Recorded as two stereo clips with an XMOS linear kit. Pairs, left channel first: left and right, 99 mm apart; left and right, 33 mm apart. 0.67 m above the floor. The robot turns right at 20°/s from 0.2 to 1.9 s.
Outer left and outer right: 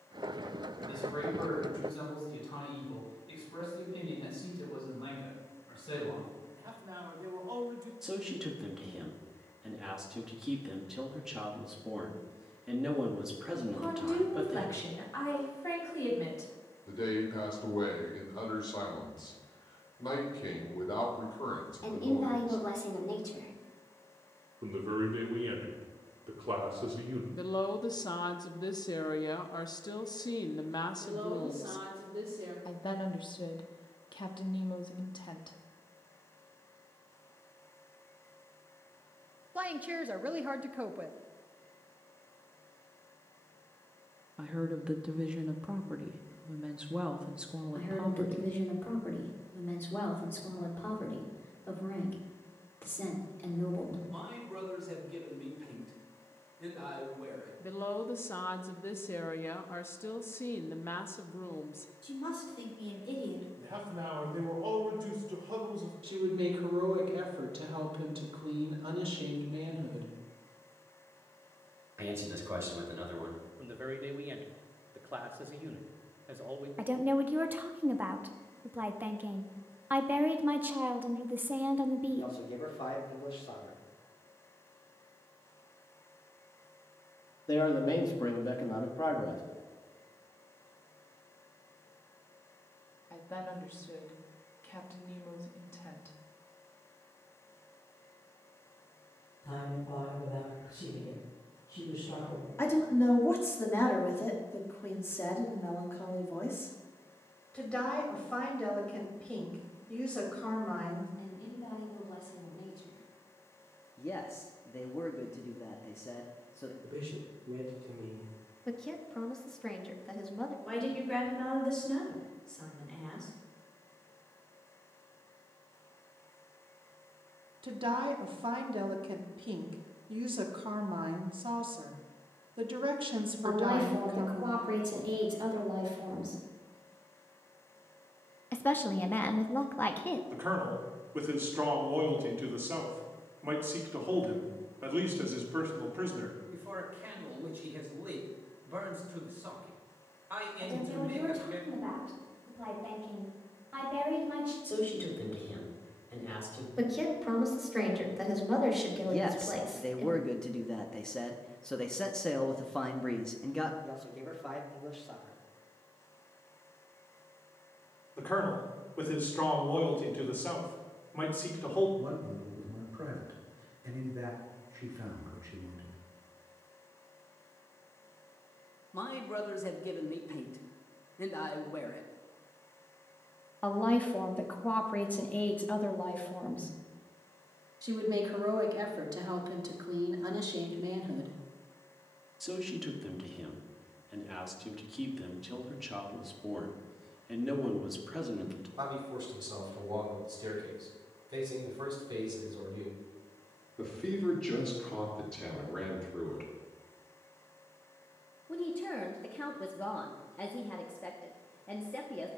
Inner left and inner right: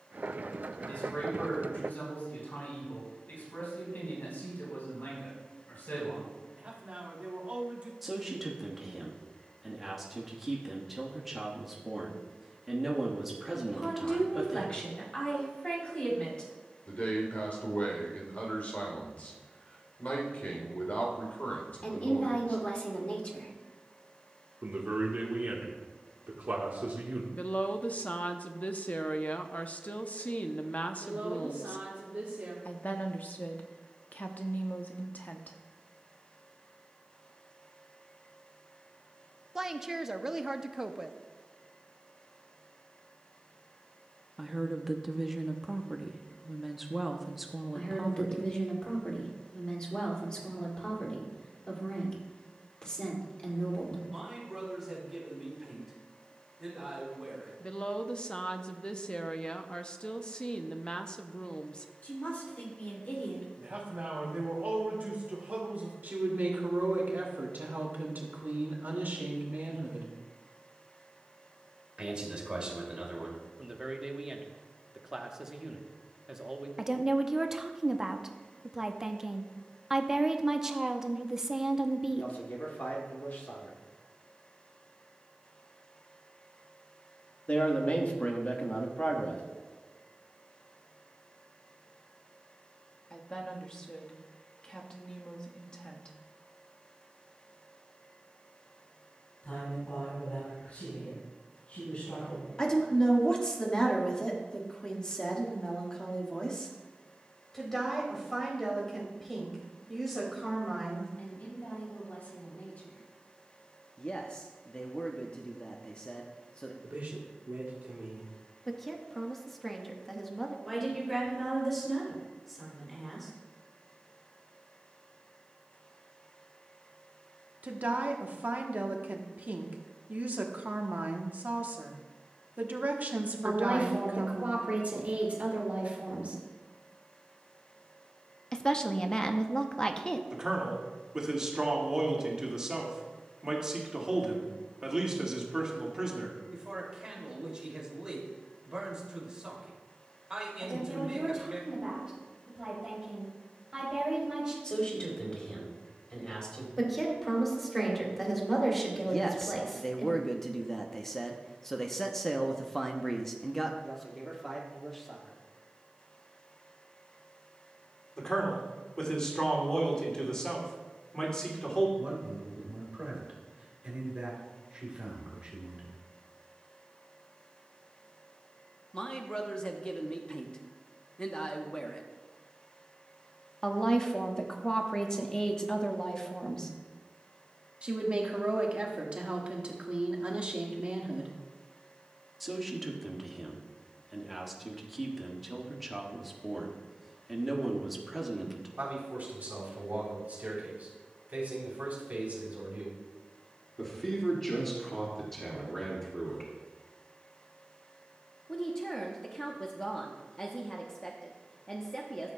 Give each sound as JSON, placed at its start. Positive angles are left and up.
{"t": 0.9, "sound": "a man speaking", "side_deg": 50, "distance_m": 4.0}
{"t": 6.5, "sound": "a man speaking", "side_deg": -40, "distance_m": 1.8}
{"t": 8.0, "sound": "a man speaking", "side_deg": -5, "distance_m": 1.1}
{"t": 13.7, "sound": "a woman speaking", "side_deg": 35, "distance_m": 3.0}
{"t": 16.9, "sound": "a man speaking", "side_deg": 55, "distance_m": 2.5}
{"t": 21.8, "sound": "a woman speaking", "side_deg": 45, "distance_m": 2.0}
{"t": 24.6, "sound": "a man speaking", "side_deg": -65, "distance_m": 1.4}
{"t": 27.3, "sound": "a woman speaking", "side_deg": 40, "distance_m": 0.6}
{"t": 31.0, "sound": "a woman speaking", "side_deg": -65, "distance_m": 1.7}
{"t": 32.6, "sound": "a woman speaking", "side_deg": 50, "distance_m": 0.8}
{"t": 39.5, "sound": "a woman speaking", "side_deg": -15, "distance_m": 0.5}
{"t": 44.4, "sound": "a woman speaking", "side_deg": -10, "distance_m": 0.6}
{"t": 47.7, "sound": "a woman speaking", "side_deg": 25, "distance_m": 1.9}
{"t": 54.1, "sound": "a man speaking", "side_deg": 0, "distance_m": 4.0}
{"t": 57.6, "sound": "a woman speaking", "side_deg": 25, "distance_m": 0.6}
{"t": 62.0, "sound": "a woman speaking", "side_deg": 55, "distance_m": 2.0}
{"t": 63.6, "sound": "a man speaking", "side_deg": -40, "distance_m": 3.5}
{"t": 66.0, "sound": "a woman speaking", "side_deg": -70, "distance_m": 2.0}
{"t": 72.0, "sound": "a man speaking", "side_deg": -30, "distance_m": 2.5}
{"t": 73.6, "sound": "a man speaking", "side_deg": -20, "distance_m": 0.9}
{"t": 76.8, "sound": "a woman speaking", "side_deg": -20, "distance_m": 0.7}
{"t": 82.2, "sound": "a man speaking", "side_deg": 65, "distance_m": 2.0}
{"t": 87.5, "sound": "a man speaking", "side_deg": 40, "distance_m": 1.1}
{"t": 93.1, "sound": "a woman speaking", "side_deg": 25, "distance_m": 1.1}
{"t": 99.4, "sound": "a man speaking", "side_deg": 50, "distance_m": 4.5}
{"t": 102.6, "sound": "a woman speaking", "side_deg": 25, "distance_m": 1.4}
{"t": 107.5, "sound": "a woman speaking", "side_deg": 10, "distance_m": 4.0}
{"t": 111.2, "sound": "a woman speaking", "side_deg": 55, "distance_m": 3.5}
{"t": 114.0, "sound": "a man speaking", "side_deg": 25, "distance_m": 0.7}
{"t": 116.8, "sound": "a man speaking", "side_deg": -65, "distance_m": 1.3}
{"t": 118.7, "sound": "a woman speaking", "side_deg": 5, "distance_m": 1.0}
{"t": 120.7, "sound": "a woman speaking", "side_deg": 5, "distance_m": 3.0}
{"t": 127.6, "sound": "a woman speaking", "side_deg": -60, "distance_m": 1.0}
{"t": 133.4, "sound": "a woman speaking", "side_deg": -55, "distance_m": 2.0}
{"t": 138.5, "sound": "a woman speaking", "side_deg": 20, "distance_m": 0.6}
{"t": 140.3, "sound": "a man speaking", "side_deg": -25, "distance_m": 1.6}
{"t": 146.5, "sound": "a man speaking", "side_deg": -20, "distance_m": 2.5}
{"t": 150.6, "sound": "a woman speaking", "side_deg": -20, "distance_m": 3.0}
{"t": 154.6, "sound": "a man speaking", "side_deg": 25, "distance_m": 2.5}
{"t": 156.8, "sound": "a woman speaking", "side_deg": 0, "distance_m": 2.0}
{"t": 159.1, "sound": "a man speaking", "side_deg": 5, "distance_m": 0.6}
{"t": 163.8, "sound": "a man speaking", "side_deg": 0, "distance_m": 1.6}
{"t": 168.2, "sound": "a man speaking", "side_deg": 20, "distance_m": 2.0}
{"t": 172.0, "sound": "a man speaking", "side_deg": -35, "distance_m": 2.5}
{"t": 178.9, "sound": "a man speaking", "side_deg": 25, "distance_m": 0.8}
{"t": 183.6, "sound": "a woman speaking", "side_deg": 15, "distance_m": 1.0}
{"t": 187.8, "sound": "a woman speaking", "side_deg": -40, "distance_m": 1.3}
{"t": 192.4, "sound": "a man speaking", "side_deg": 0, "distance_m": 1.3}
{"t": 198.8, "sound": "a man speaking", "side_deg": -50, "distance_m": 3.5}
{"t": 203.8, "sound": "a man speaking", "side_deg": 10, "distance_m": 1.5}
{"t": 208.5, "sound": "a woman speaking", "side_deg": 20, "distance_m": 0.8}